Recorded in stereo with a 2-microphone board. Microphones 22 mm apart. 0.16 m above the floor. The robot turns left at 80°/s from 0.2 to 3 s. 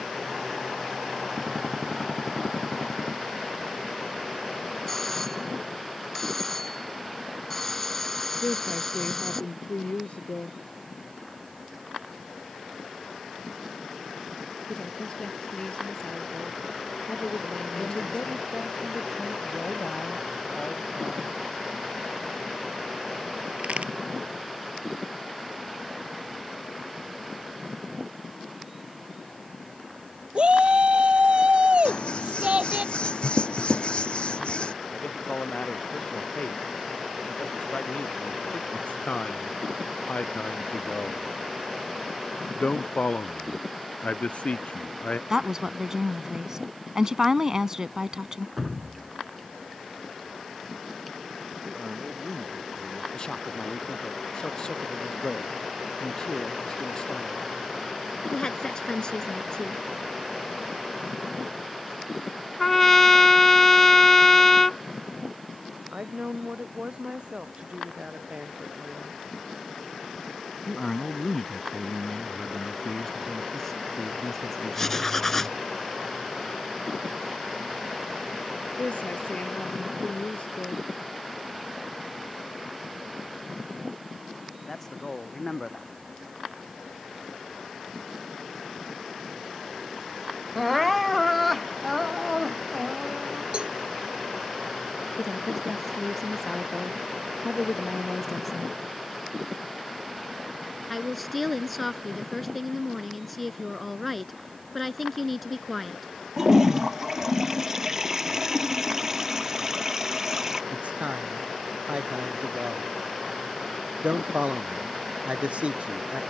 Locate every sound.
1.4 s a gunshot: 120° right; by 3.2 s 110° left
4.9 s a doorbell: 15° left (ahead or behind)
8.4 s a woman speaking: 65° left (ahead or behind)
14.7 s a woman speaking: 45° left (ahead or behind)
17.8 s a man speaking: 30° left (ahead or behind)
23.6 s a crack: 70° right (ahead or behind)
30.4 s a shout: 55° right (ahead or behind)
31.9 s scissors: 55° left (ahead or behind)
34.9 s a man speaking: 60° left (ahead or behind)
38.7 s a man speaking: 65° left (ahead or behind)
45.3 s a woman speaking: 25° right (ahead or behind)
48.6 s dripping: centre (ahead or behind)
51.6 s a man speaking: 10° right (ahead or behind)
53.1 s a man speaking: 35° left (ahead or behind)
58.3 s a woman speaking: 40° left (ahead or behind)
62.6 s a trumpet: 15° left (ahead or behind)
65.9 s a woman speaking: 55° right (ahead or behind)
70.7 s a man speaking: 20° left (ahead or behind)
74.8 s writing: 20° left (ahead or behind)
78.8 s a woman speaking: 65° left (ahead or behind)
84.7 s a man speaking: 15° left (ahead or behind)
90.5 s crying: centre (ahead or behind)
93.5 s a cowbell: 50° right (ahead or behind)
95.2 s a woman speaking: 10° left (ahead or behind)
100.9 s a woman speaking: centre (ahead or behind)
106.4 s a toilet flushing: 25° right (ahead or behind)
110.7 s a man speaking: 65° right (ahead or behind)